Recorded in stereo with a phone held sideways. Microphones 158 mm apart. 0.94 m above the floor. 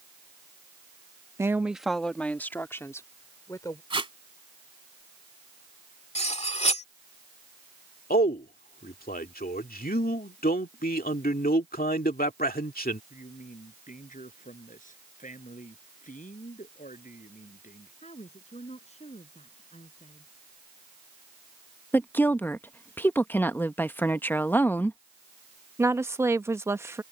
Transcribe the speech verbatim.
Naomi followed my instructions with a... "Oh," replied George, "you don't be under no kind of apprehension." "Do you mean danger from this family fiend, or do you mean danger?" "How is it you're not sure of that?" I said. "But Gilbert, people cannot live by furniture alone." "Not a slave was left for..."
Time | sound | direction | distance
1.4 | a woman speaking | 20° right (ahead or behind) | ?
3.9 | tape being pulled | 35° right (ahead or behind) | ?
6.2 | cutlery clinking | 45° left (ahead or behind) | ?
8.1 | a man speaking | 70° left (ahead or behind) | ?
13.1 | a man speaking | 55° left (ahead or behind) | ?
18.0 | a woman speaking | 45° left (ahead or behind) | ?
21.9 | a woman speaking | 10° left (ahead or behind) | ?
25.8 | a woman speaking | 15° right (ahead or behind) | ?